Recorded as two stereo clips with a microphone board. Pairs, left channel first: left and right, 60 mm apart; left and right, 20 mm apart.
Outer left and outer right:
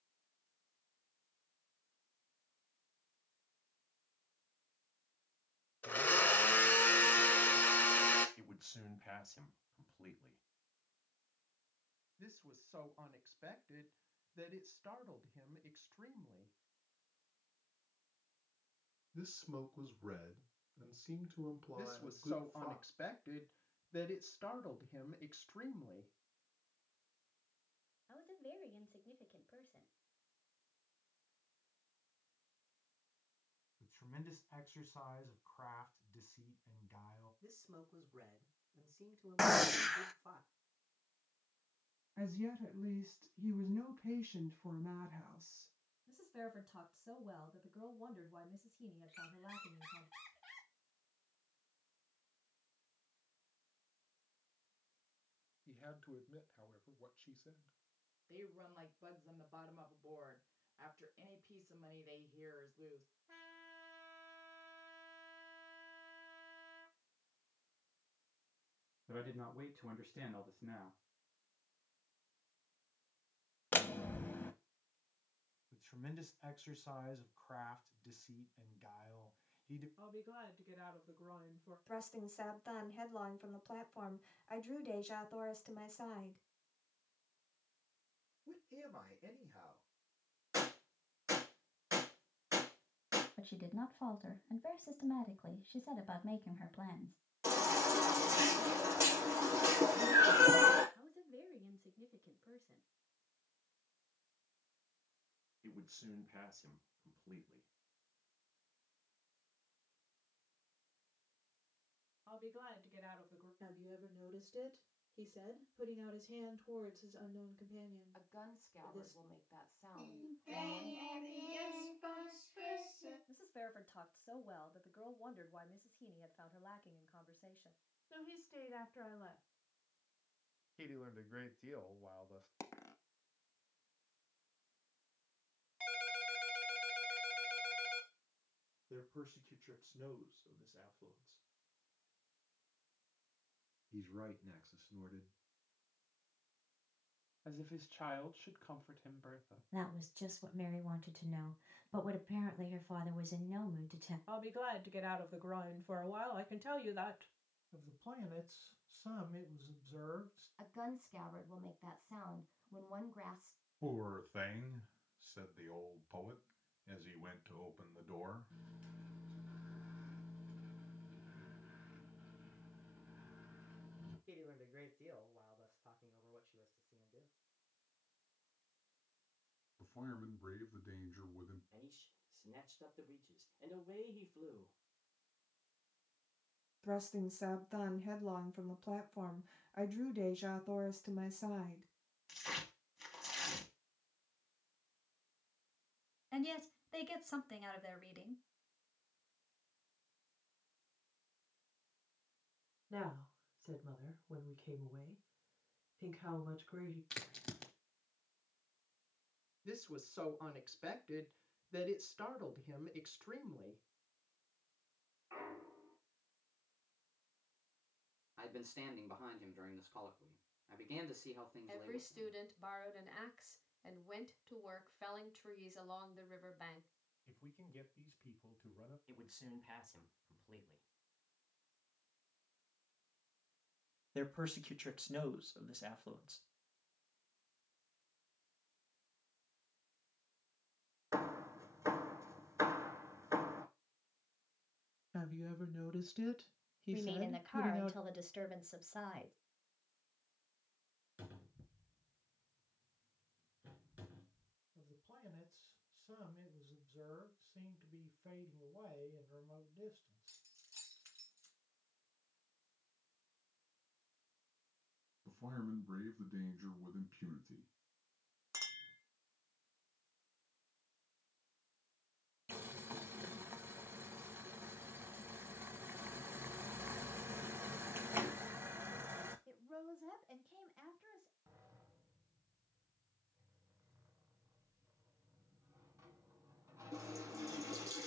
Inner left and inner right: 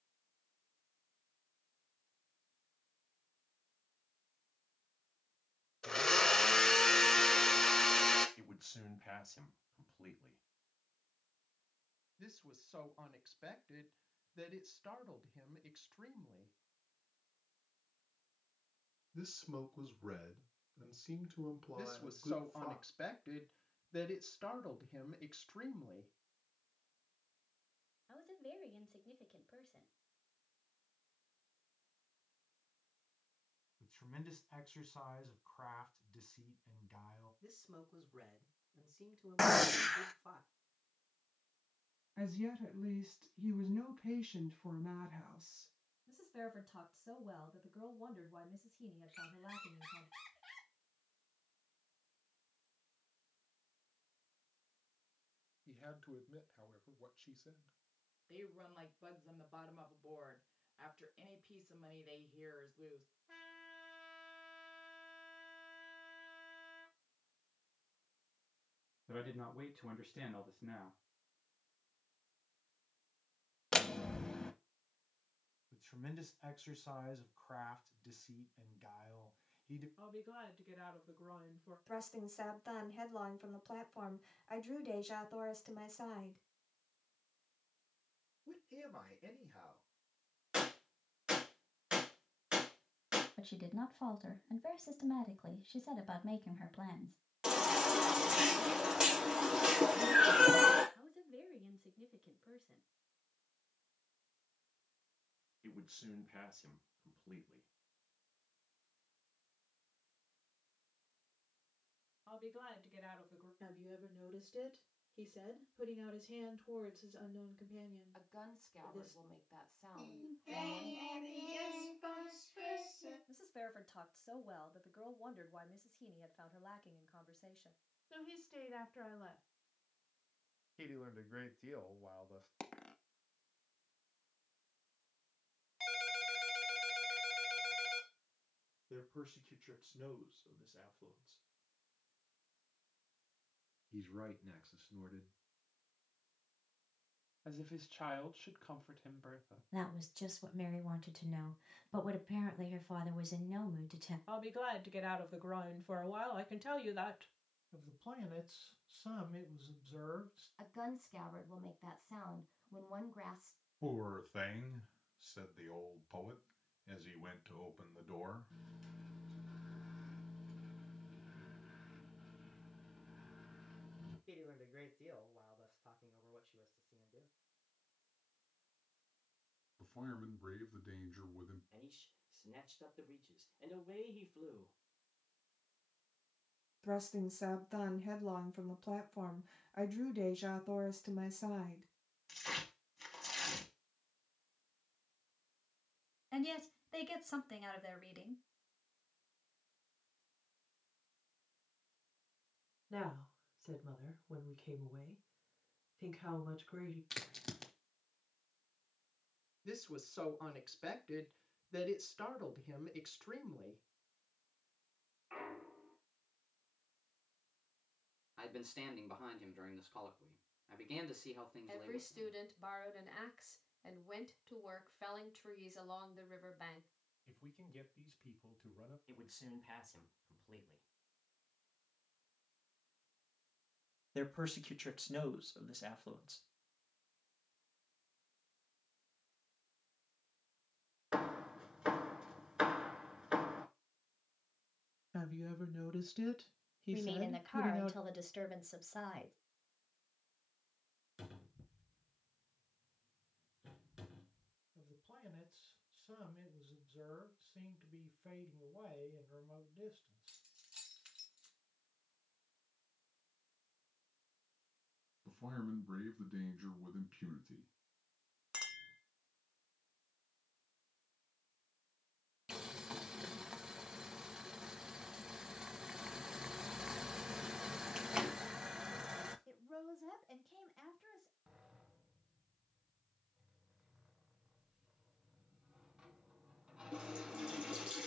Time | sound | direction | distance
5.8 | a blender | 30° left (ahead or behind) | 1.0 m
8.4 | a man speaking | 5° right (ahead or behind) | 1.3 m
12.2 | a woman speaking | 45° right (ahead or behind) | 1.3 m
19.1 | a man speaking | 30° right (ahead or behind) | 2.5 m
21.8 | a woman speaking | 25° left (ahead or behind) | 1.1 m
28.1 | a woman speaking | 30° left (ahead or behind) | 1.7 m
33.8 | a man speaking | 40° left (ahead or behind) | 1.7 m
37.4 | a man speaking | 50° right (ahead or behind) | 2.5 m
39.4 | a gunshot | centre (ahead or behind) | 0.5 m
42.2 | a woman speaking | 50° right (ahead or behind) | 1.9 m
46.1 | a woman speaking | 15° right (ahead or behind) | 2 m
49.1 | a squeak | 5° right (ahead or behind) | 1.6 m
55.7 | a man speaking | 20° left (ahead or behind) | 1.1 m
58.3 | a woman speaking | 65° right (ahead or behind) | 4 m
63.3 | a trumpet | 55° right (ahead or behind) | 4 m
69.1 | a man speaking | 50° right (ahead or behind) | 2 m
73.7 | a door slam | 35° left (ahead or behind) | 0.7 m
75.7 | a man speaking | 5° right (ahead or behind) | 1.5 m
80.0 | a woman speaking | 60° right (ahead or behind) | 3.5 m
81.9 | a woman speaking | 10° left (ahead or behind) | 1.6 m
88.5 | a man speaking | 50° right (ahead or behind) | 4 m
90.5 | a gunshot | 65° right (ahead or behind) | 3 m
93.4 | a woman speaking | 30° left (ahead or behind) | 1.6 m
97.4 | a baby crying | 55° right (ahead or behind) | 3 m
101.0 | a woman speaking | 50° right (ahead or behind) | 2 m
105.6 | a man speaking | 65° right (ahead or behind) | 2.5 m
112.3 | a woman speaking | 40° right (ahead or behind) | 2.5 m
113.6 | a woman speaking | 70° right (ahead or behind) | 4 m
118.1 | a woman speaking | 25° left (ahead or behind) | 1.7 m
120.0 | singing | 25° right (ahead or behind) | 1.5 m
123.3 | a woman speaking | 30° left (ahead or behind) | 1.2 m
128.1 | a woman speaking | 30° left (ahead or behind) | 1.5 m
130.8 | a man speaking | 5° right (ahead or behind) | 1.0 m
132.6 | a dropped coin | 60° left (ahead or behind) | 0.7 m
135.8 | a ringtone | 25° right (ahead or behind) | 1.9 m
138.9 | a man speaking | 65° right (ahead or behind) | 2.5 m
143.9 | a man speaking | 70° right (ahead or behind) | 3 m
147.4 | a woman speaking | 25° left (ahead or behind) | 1.0 m
149.7 | a woman speaking | 35° right (ahead or behind) | 1.9 m
154.3 | a woman speaking | 40° right (ahead or behind) | 1.3 m
157.7 | a man speaking | 50° right (ahead or behind) | 2.5 m
160.6 | a woman speaking | 20° right (ahead or behind) | 2.5 m
163.8 | a man speaking | 35° right (ahead or behind) | 1.6 m
168.5 | a microwave | 25° right (ahead or behind) | 2.5 m
174.3 | a man speaking | 40° right (ahead or behind) | 2.5 m
179.8 | a man speaking | 35° left (ahead or behind) | 1.5 m
181.7 | a man speaking | 65° right (ahead or behind) | 4 m
186.8 | a woman speaking | 10° right (ahead or behind) | 1.3 m
192.3 | tearing paper | 5° right (ahead or behind) | 1.2 m
196.3 | a woman speaking | 5° right (ahead or behind) | 1.8 m
202.9 | a woman speaking | 35° right (ahead or behind) | 3 m
207.1 | a crack | 10° left (ahead or behind) | 1.2 m
209.7 | a woman speaking | 20° right (ahead or behind) | 2.0 m
215.3 | a clunk | 65° right (ahead or behind) | 2.0 m
218.4 | a man speaking | 50° right (ahead or behind) | 4 m
221.7 | a woman speaking | 5° right (ahead or behind) | 1.9 m
227.3 | a man speaking | 30° left (ahead or behind) | 1.7 m
229.1 | a man speaking | 10° right (ahead or behind) | 1.9 m
234.2 | a man speaking | 15° right (ahead or behind) | 1.5 m
241.1 | hammering | 55° right (ahead or behind) | 0.9 m
245.1 | a woman speaking | 10° right (ahead or behind) | 1.3 m
246.9 | a woman speaking | 15° right (ahead or behind) | 1.1 m
251.2 | a cupboard door | 30° right (ahead or behind) | 3.5 m
254.8 | a man speaking | 70° right (ahead or behind) | 4.5 m
260.3 | keys jangling | 60° right (ahead or behind) | 1.9 m
265.2 | a man speaking | 65° right (ahead or behind) | 2 m
268.5 | a clink | 65° right (ahead or behind) | 1.4 m
272.5 | boiling | 40° right (ahead or behind) | 0.7 m
279.5 | a woman speaking | 15° right (ahead or behind) | 1.1 m
281.5 | a sliding door | 60° right (ahead or behind) | 1.4 m
286.9 | a running tap | 75° right (ahead or behind) | 3 m